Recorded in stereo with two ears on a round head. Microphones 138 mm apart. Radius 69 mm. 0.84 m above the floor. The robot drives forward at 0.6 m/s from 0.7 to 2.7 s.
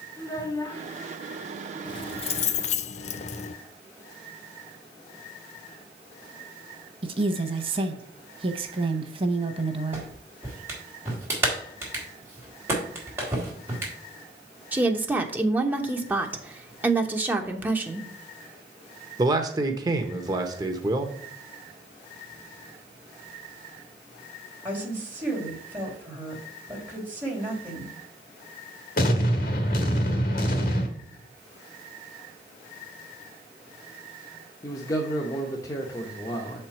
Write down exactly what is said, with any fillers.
Mama. It is as I said, he exclaimed, flinging open the door. She had stepped in one mucky spot and left a sharp impression. The last day came, as last days will. I sincerely felt for her, but could say nothing. He was governor of one of the territories a while.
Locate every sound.
0.2 s a child speaking: 20° left (ahead or behind), 1.2 m
1.9 s keys jangling: 30° left (ahead or behind), 0.7 m; by 3.5 s 45° left (ahead or behind), 0.5 m
7.0 s a woman speaking: 35° right (ahead or behind), 1.0 m
9.9 s a clap: 15° right (ahead or behind), 3 m
14.7 s a woman speaking: 10° right (ahead or behind), 0.9 m
19.2 s a man speaking: 25° right (ahead or behind), 0.9 m
24.6 s a woman speaking: 10° right (ahead or behind), 3.5 m
29.0 s an explosion: 60° left (ahead or behind), 1.3 m
34.6 s a man speaking: 25° left (ahead or behind), 1.1 m